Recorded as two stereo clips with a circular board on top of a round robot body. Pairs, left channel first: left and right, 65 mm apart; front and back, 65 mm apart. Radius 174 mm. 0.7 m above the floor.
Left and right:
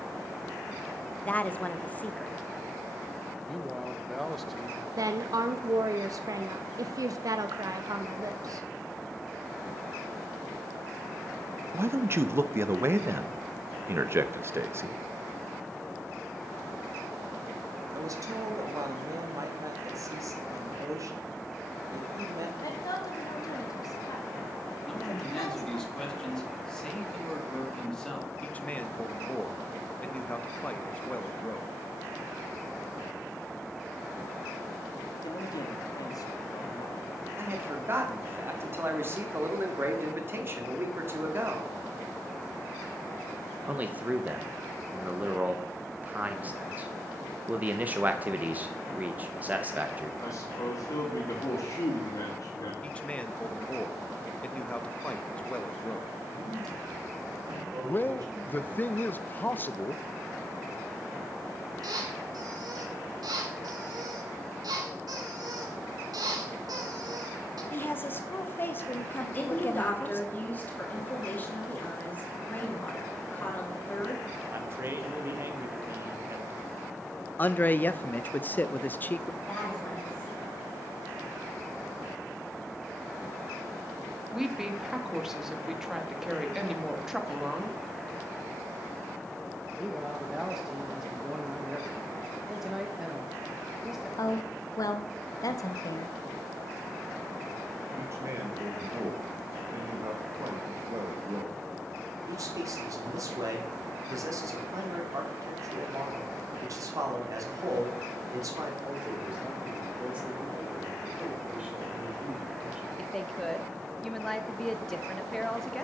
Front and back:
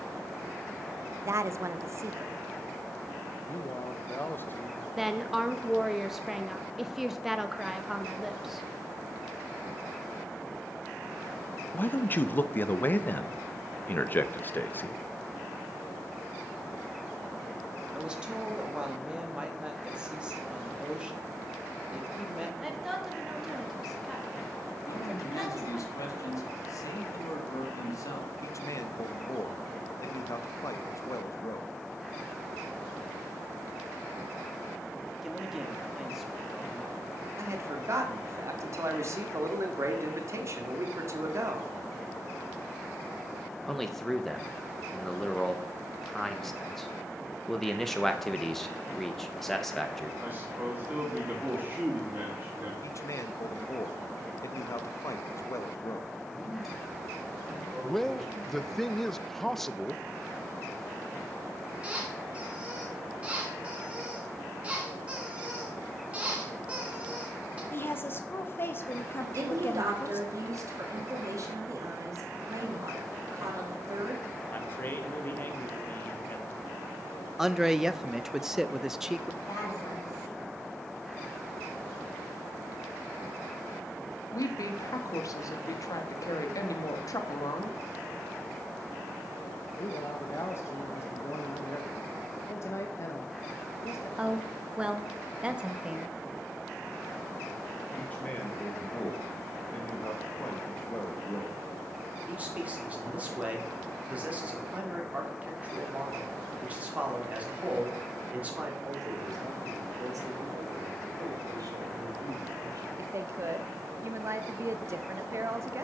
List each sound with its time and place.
1.2 s a woman speaking: 150° left, 0.8 m
3.5 s a man speaking: straight ahead, 0.8 m
5.0 s a woman speaking: 95° right, 0.7 m
11.7 s a man speaking: 50° right, 0.8 m
17.9 s a woman speaking: 110° right, 2 m
22.6 s a woman speaking: 90° left, 2 m
24.9 s a man speaking: 10° left, 2 m
28.4 s a man speaking: 25° left, 0.9 m
35.1 s a man speaking: 95° left, 1.8 m
37.4 s a man speaking: 145° right, 1.8 m
43.7 s a man speaking: 80° right, 1.1 m
50.2 s a man speaking: 110° left, 2.5 m
52.8 s a man speaking: 20° left, 1.0 m
56.2 s a man speaking: 95° right, 3.5 m
57.8 s a man speaking: 80° left, 0.5 m
61.8 s a squeak: 110° right, 1.5 m
67.7 s a woman speaking: 40° left, 1.3 m
69.2 s a woman speaking: 150° left, 1.7 m
74.5 s a man speaking: 50° right, 1.6 m
77.4 s a man speaking: 105° left, 0.6 m
79.4 s a woman speaking: 20° left, 5 m
84.3 s a woman speaking: 10° right, 1.4 m
89.8 s a man speaking: 10° right, 1.2 m
94.2 s a woman speaking: 105° left, 1.1 m
98.0 s a man speaking: 60° right, 1.8 m
102.3 s a man speaking: 115° right, 2.5 m
108.8 s a man speaking: 155° right, 4 m
113.0 s a woman speaking: 170° left, 0.8 m